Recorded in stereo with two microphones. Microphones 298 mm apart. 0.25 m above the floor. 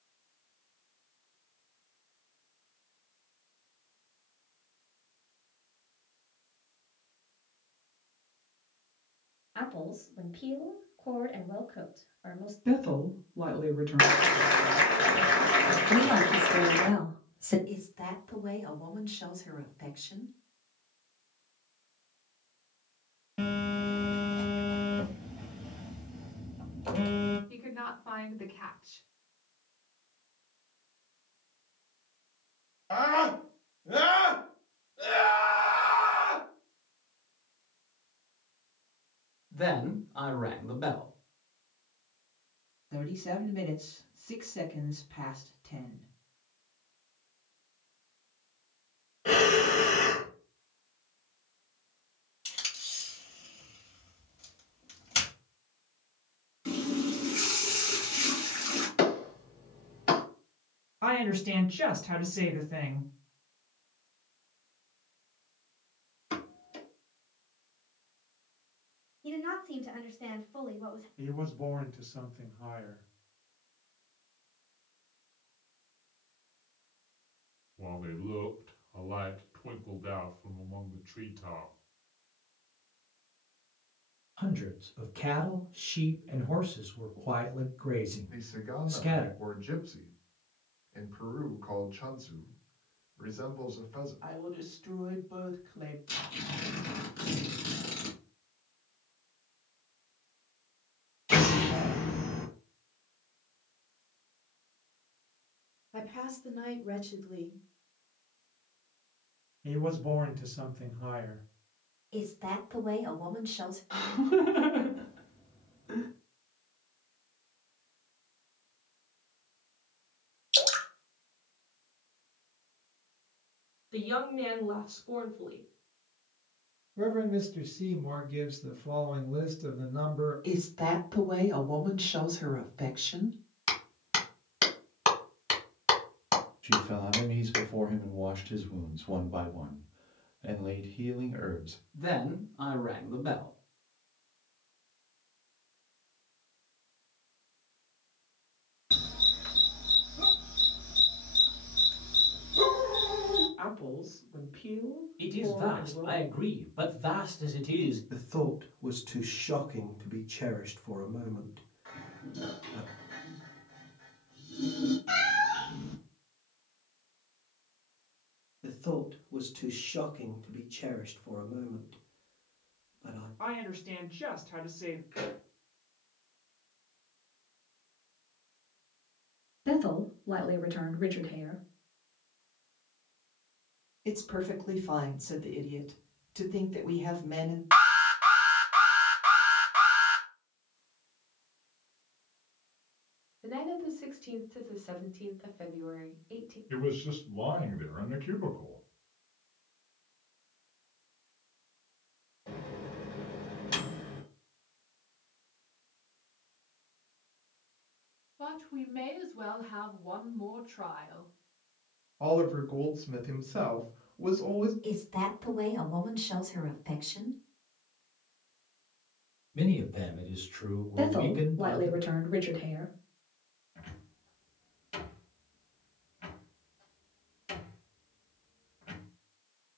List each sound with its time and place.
9.6 s a woman speaking: 20° left (ahead or behind), 0.9 m
12.7 s a woman speaking: centre (ahead or behind), 1.5 m
14.0 s a clap: 45° right (ahead or behind), 1.0 m
15.9 s a woman speaking: 5° right (ahead or behind), 1.1 m
17.7 s a woman speaking: 30° left (ahead or behind), 1.3 m
23.4 s a phone buzzing: centre (ahead or behind), 0.8 m
27.5 s a woman speaking: 15° left (ahead or behind), 1.5 m
32.9 s a scream: 20° left (ahead or behind), 1.1 m
39.5 s a man speaking: 5° left (ahead or behind), 1.1 m
42.9 s a woman speaking: 20° left (ahead or behind), 2.0 m
49.2 s breathing: 25° left (ahead or behind), 0.7 m
52.5 s tape being pulled: 20° left (ahead or behind), 1.5 m
56.6 s a running tap: 65° left (ahead or behind), 1.7 m
59.0 s a clap: 35° left (ahead or behind), 1.7 m
61.0 s a woman speaking: 30° right (ahead or behind), 1.3 m
66.3 s a pop: 25° left (ahead or behind), 0.6 m
69.2 s a woman speaking: 15° left (ahead or behind), 1.4 m
71.2 s a man speaking: 5° right (ahead or behind), 1.7 m
77.8 s a man speaking: 35° left (ahead or behind), 2 m
84.4 s a man speaking: 30° right (ahead or behind), 1.1 m
88.3 s a man speaking: 25° left (ahead or behind), 1.7 m
94.2 s a woman speaking: 20° right (ahead or behind), 1.2 m
96.1 s tearing paper: 30° left (ahead or behind), 1.6 m
101.3 s an explosion: 25° left (ahead or behind), 1.8 m
105.9 s a woman speaking: 25° left (ahead or behind), 1.6 m
109.6 s a man speaking: 30° right (ahead or behind), 1.7 m
112.1 s a woman speaking: 10° right (ahead or behind), 1.2 m
113.9 s laughter: 25° left (ahead or behind), 1.3 m
120.5 s dripping: 25° right (ahead or behind), 0.5 m
123.9 s a woman speaking: 55° left (ahead or behind), 1.7 m
127.0 s a man speaking: 30° right (ahead or behind), 1.3 m
130.4 s a woman speaking: 15° right (ahead or behind), 1.0 m
133.7 s a clap: 25° left (ahead or behind), 1.3 m
136.6 s a man speaking: 20° right (ahead or behind), 1.1 m
141.9 s a man speaking: 5° left (ahead or behind), 1.5 m
148.9 s a dog barking: 55° left (ahead or behind), 1.4 m
153.6 s a woman speaking: 25° left (ahead or behind), 1.2 m
155.2 s a man speaking: 10° right (ahead or behind), 1.4 m
158.1 s a man speaking: 10° right (ahead or behind), 1.2 m
161.8 s dishes clattering: 50° left (ahead or behind), 1.6 m
165.1 s a cat meowing: 70° left (ahead or behind), 0.6 m
168.6 s a man speaking: 20° left (ahead or behind), 1.1 m
173.4 s a woman speaking: 30° left (ahead or behind), 1.6 m
175.1 s a pop: 35° left (ahead or behind), 1.4 m
179.7 s a woman speaking: 45° left (ahead or behind), 1.6 m
184.1 s a woman speaking: 20° left (ahead or behind), 1.4 m
187.7 s an alarm: 5° right (ahead or behind), 0.7 m
193.4 s a woman speaking: 5° right (ahead or behind), 1.0 m
196.7 s a man speaking: 50° left (ahead or behind), 1.8 m
202.5 s a microwave: 15° left (ahead or behind), 1.0 m
208.4 s a woman speaking: 20° left (ahead or behind), 1.1 m
212.2 s a woman speaking: 20° right (ahead or behind), 1.4 m
214.8 s a woman speaking: 25° left (ahead or behind), 1.8 m
219.5 s a man speaking: 25° left (ahead or behind), 1.9 m
221.0 s a woman speaking: 20° right (ahead or behind), 1.0 m
223.8 s a cupboard door: 25° left (ahead or behind), 1.2 m